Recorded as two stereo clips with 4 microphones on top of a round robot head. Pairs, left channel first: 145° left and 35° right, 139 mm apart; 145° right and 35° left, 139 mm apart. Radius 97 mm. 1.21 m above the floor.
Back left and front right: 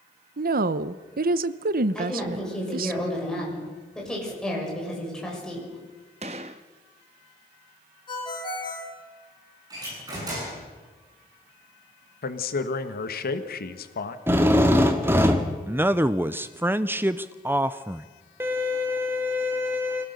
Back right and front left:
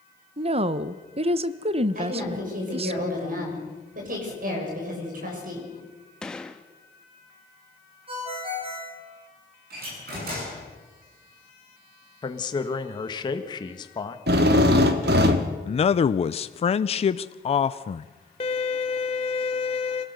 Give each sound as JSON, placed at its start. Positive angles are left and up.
{"t": 0.4, "sound": "a woman speaking", "azimuth_deg": -15, "distance_m": 0.8}
{"t": 1.9, "sound": "a woman speaking", "azimuth_deg": 60, "distance_m": 6.5}
{"t": 6.2, "sound": "a gunshot", "azimuth_deg": -60, "distance_m": 0.6}
{"t": 8.1, "sound": "a ringtone", "azimuth_deg": 90, "distance_m": 4.5}
{"t": 9.7, "sound": "a door slam", "azimuth_deg": 30, "distance_m": 9.0}
{"t": 12.2, "sound": "a man speaking", "azimuth_deg": 155, "distance_m": 1.4}
{"t": 14.3, "sound": "a drill", "azimuth_deg": 40, "distance_m": 1.3}
{"t": 15.7, "sound": "a man speaking", "azimuth_deg": -105, "distance_m": 0.5}
{"t": 18.4, "sound": "a violin", "azimuth_deg": -105, "distance_m": 1.0}